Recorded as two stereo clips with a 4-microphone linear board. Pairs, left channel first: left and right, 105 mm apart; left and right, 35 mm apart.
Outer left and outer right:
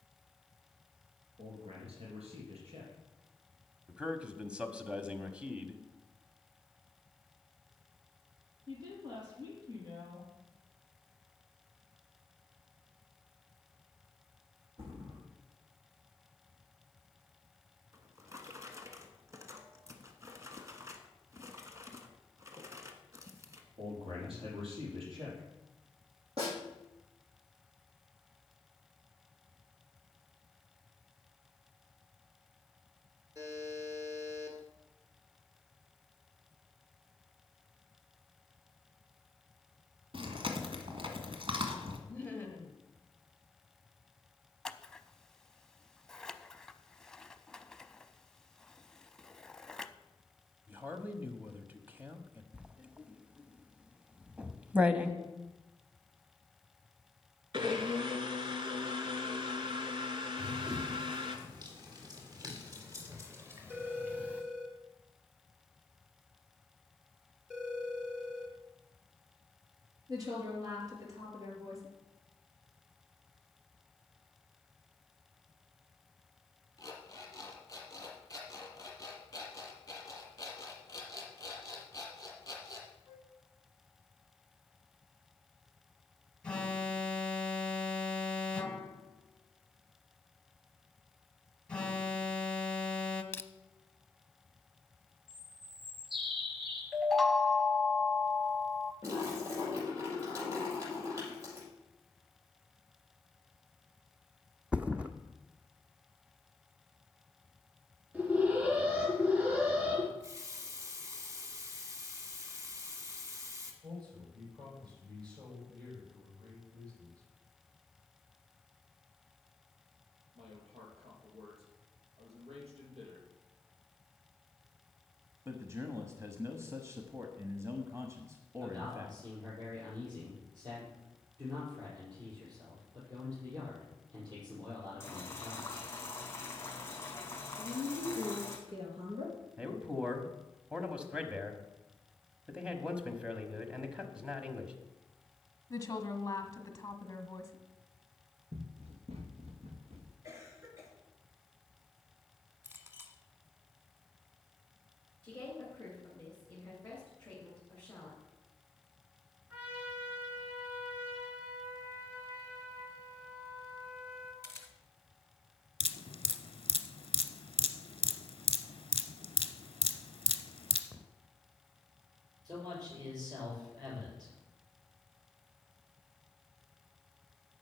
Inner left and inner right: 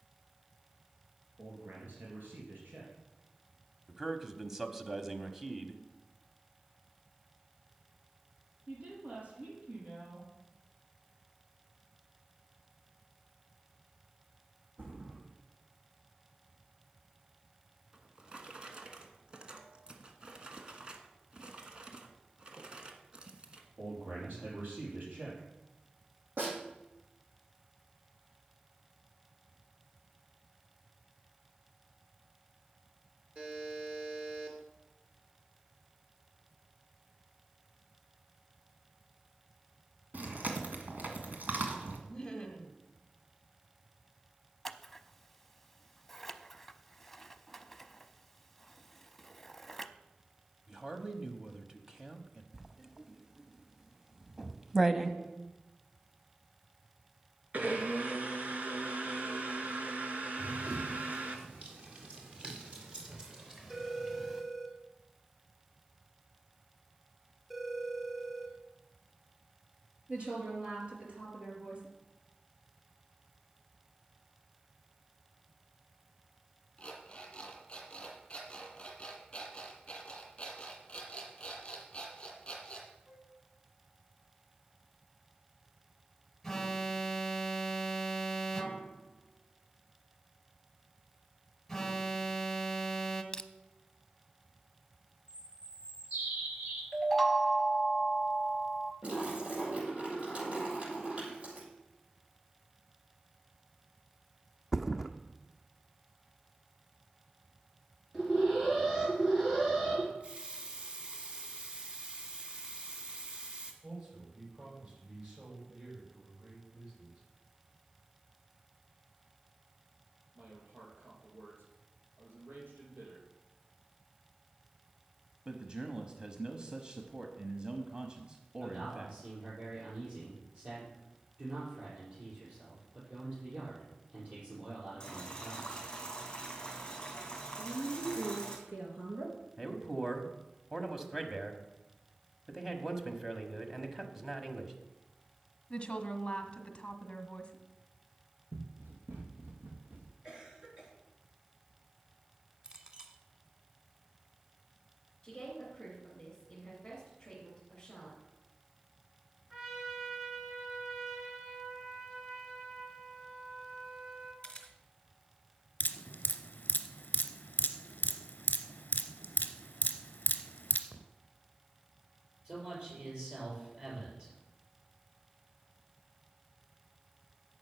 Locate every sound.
1.4 s a man speaking: 75° right (ahead or behind), 3 m
3.9 s a man speaking: 10° right (ahead or behind), 1.0 m
8.7 s a woman speaking: 40° right (ahead or behind), 7.5 m
14.8 s a thud: 70° right (ahead or behind), 6 m
17.9 s a drawer: 30° right (ahead or behind), 1.2 m
23.8 s a man speaking: 60° right (ahead or behind), 5.5 m
26.4 s a snare drum: 70° right (ahead or behind), 7.5 m
33.4 s a buzzer: 35° right (ahead or behind), 2.5 m
40.1 s chewing: 55° right (ahead or behind), 1.6 m
42.1 s laughter: 15° left (ahead or behind), 1.7 m
44.6 s scissors: 5° left (ahead or behind), 0.5 m
50.7 s a man speaking: 20° right (ahead or behind), 1.0 m
52.5 s writing: 10° right (ahead or behind), 0.7 m
57.5 s a blender: 50° right (ahead or behind), 1.5 m
60.4 s running footsteps: 50° right (ahead or behind), 4 m; by 64.4 s 15° right (ahead or behind), 2 m
63.7 s a phone ringing: 10° right (ahead or behind), 2.5 m
70.1 s a woman speaking: 35° right (ahead or behind), 4.5 m
76.8 s an alarm clock: 30° left (ahead or behind), 2.5 m
83.0 s a flute: 50° right (ahead or behind), 2.5 m
86.4 s an alarm: 10° left (ahead or behind), 1.0 m
93.3 s crushing: 20° left (ahead or behind), 0.5 m
95.3 s a bird: 55° right (ahead or behind), 2 m
96.9 s a chime: 5° left (ahead or behind), 0.6 m
99.0 s a splash: 35° right (ahead or behind), 6.5 m
104.7 s a thud: 10° right (ahead or behind), 0.7 m
108.1 s an alarm: 15° right (ahead or behind), 5 m
110.2 s a running tap: 30° right (ahead or behind), 1.6 m
113.8 s a man speaking: 45° right (ahead or behind), 7 m
120.3 s a man speaking: 80° right, 5 m
125.5 s a man speaking: 25° right (ahead or behind), 1.0 m
128.6 s a man speaking: 45° right (ahead or behind), 6 m
135.0 s boiling: 25° left (ahead or behind), 3 m
137.6 s a woman speaking: 65° right (ahead or behind), 3.5 m
139.6 s a man speaking: 10° right (ahead or behind), 1.3 m
145.7 s a woman speaking: 30° left (ahead or behind), 1.6 m
148.5 s running footsteps: 85° right, 2 m; by 150.1 s 70° right (ahead or behind), 3 m
150.2 s a cough: 25° right (ahead or behind), 3.5 m
152.6 s a clink: 20° right (ahead or behind), 1.3 m
155.2 s a woman speaking: 15° left (ahead or behind), 3 m
159.5 s a trumpet: 15° right (ahead or behind), 3 m
164.4 s a camera shutter: 25° left (ahead or behind), 1.7 m
165.8 s dripping: 60° left (ahead or behind), 0.9 m
170.9 s a splash: 20° right (ahead or behind), 2 m
172.4 s a man speaking: 40° right (ahead or behind), 6.5 m